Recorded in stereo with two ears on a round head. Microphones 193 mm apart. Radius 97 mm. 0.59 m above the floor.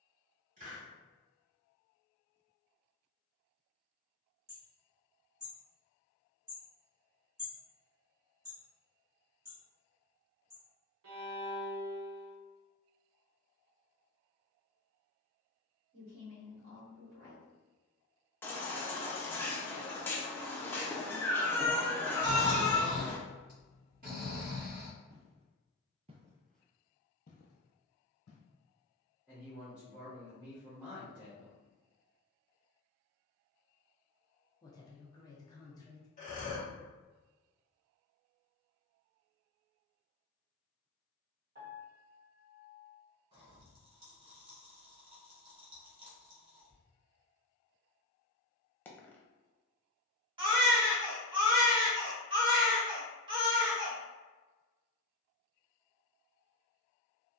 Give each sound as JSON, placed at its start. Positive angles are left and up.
{"t": 0.6, "sound": "a hiss", "side_deg": -35, "distance_m": 1.9}
{"t": 4.5, "sound": "hammering", "side_deg": -15, "distance_m": 1.4}
{"t": 11.0, "sound": "a violin", "side_deg": -80, "distance_m": 1.2}
{"t": 15.9, "sound": "a woman speaking", "side_deg": -55, "distance_m": 1.8}
{"t": 18.4, "sound": "a baby crying", "side_deg": 10, "distance_m": 0.5}
{"t": 22.2, "sound": "snoring", "side_deg": -40, "distance_m": 1.8}
{"t": 25.1, "sound": "footsteps", "side_deg": -60, "distance_m": 1.0}
{"t": 29.3, "sound": "a man speaking", "side_deg": -5, "distance_m": 1.5}
{"t": 34.6, "sound": "a woman speaking", "side_deg": 20, "distance_m": 0.7}
{"t": 36.2, "sound": "breathing", "side_deg": 35, "distance_m": 1.2}
{"t": 41.5, "sound": "a piano", "side_deg": -45, "distance_m": 1.6}
{"t": 43.3, "sound": "a pop", "side_deg": -25, "distance_m": 1.1}
{"t": 48.9, "sound": "a dropped coin", "side_deg": 10, "distance_m": 0.6}
{"t": 50.4, "sound": "a baby crying", "side_deg": -20, "distance_m": 0.9}